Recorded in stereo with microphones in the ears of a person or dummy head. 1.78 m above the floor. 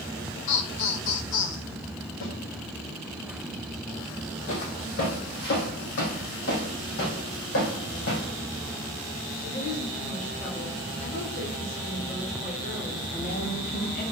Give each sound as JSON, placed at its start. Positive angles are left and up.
{"t": 0.5, "sound": "laughter", "side_deg": 55, "distance_m": 0.9}
{"t": 2.2, "sound": "a snare drum", "side_deg": 80, "distance_m": 3.5}
{"t": 4.5, "sound": "footsteps", "side_deg": 50, "distance_m": 2.5}
{"t": 9.4, "sound": "a woman speaking", "side_deg": 60, "distance_m": 4.0}
{"t": 13.1, "sound": "a woman speaking", "side_deg": 45, "distance_m": 2.5}